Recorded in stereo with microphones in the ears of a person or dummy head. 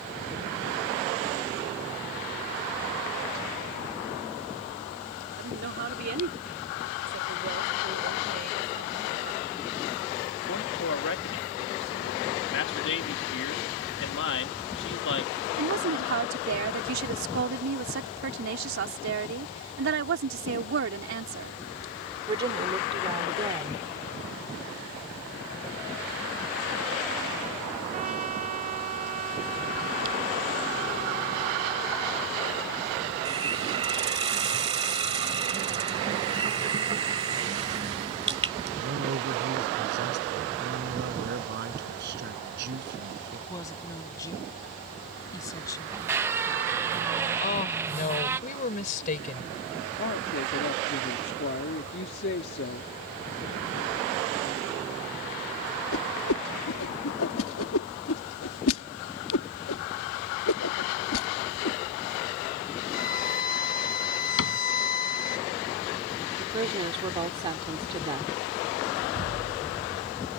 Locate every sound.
5.4 s a woman speaking: 65° right (ahead or behind); by 9.5 s 45° right (ahead or behind)
10.5 s a man speaking: 70° left (ahead or behind)
15.6 s a woman speaking: 65° right (ahead or behind)
22.3 s a woman speaking: 25° right (ahead or behind)
27.9 s a trumpet: 45° right (ahead or behind)
33.2 s a hiss: 35° right (ahead or behind)
38.8 s a man speaking: 60° right (ahead or behind)
43.5 s a woman speaking: 20° left (ahead or behind)
45.9 s a squeak: 15° right (ahead or behind)
47.4 s a woman speaking: 45° left (ahead or behind)
50.0 s a woman speaking: 60° left (ahead or behind)
55.9 s a whoosh: 85° left
62.9 s a violin: 50° left (ahead or behind)
64.4 s a cupboard door: 80° left
66.4 s a woman speaking: 30° right (ahead or behind)
69.0 s an explosion: 60° right (ahead or behind)